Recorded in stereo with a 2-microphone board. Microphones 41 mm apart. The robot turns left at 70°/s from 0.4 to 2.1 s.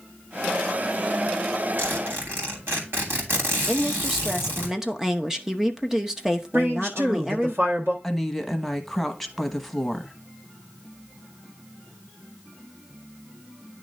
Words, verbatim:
In his distress and mental anguish, he reproduced faithfully not only every the fireball. Anita and I crouched by the floor.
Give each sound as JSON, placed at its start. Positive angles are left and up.
{"t": 1.8, "sound": "a zipper", "side_deg": -70, "distance_m": 3.0}
{"t": 3.7, "sound": "a woman speaking", "side_deg": -10, "distance_m": 0.8}
{"t": 6.5, "sound": "a man speaking", "side_deg": -70, "distance_m": 1.5}
{"t": 8.0, "sound": "a woman speaking", "side_deg": 0, "distance_m": 1.0}